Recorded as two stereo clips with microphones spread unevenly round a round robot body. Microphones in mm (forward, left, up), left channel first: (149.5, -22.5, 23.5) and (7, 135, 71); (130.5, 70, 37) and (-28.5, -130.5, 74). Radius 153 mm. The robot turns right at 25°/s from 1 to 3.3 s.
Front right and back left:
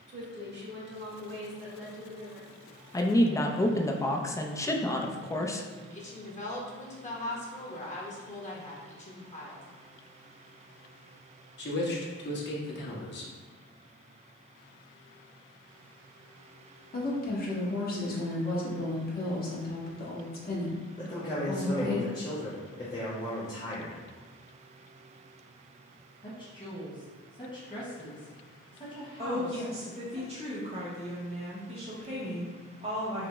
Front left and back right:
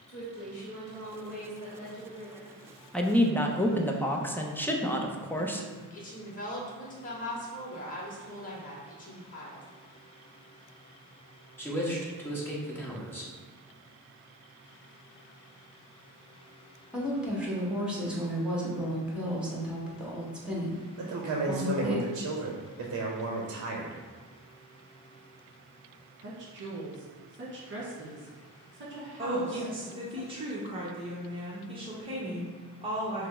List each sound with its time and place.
0.1 s a woman speaking: 95° left, 1.8 m; by 2.5 s 130° left, 1.8 m
2.9 s a woman speaking: 20° right, 0.5 m; by 5.7 s 10° right, 0.5 m
5.8 s a woman speaking: straight ahead, 1.1 m
11.6 s a man speaking: 25° right, 1.2 m
16.9 s a woman speaking: 35° right, 1.4 m
21.0 s a man speaking: 105° right, 0.7 m
26.2 s a woman speaking: 95° right, 1.2 m
29.2 s a woman speaking: 175° left, 0.8 m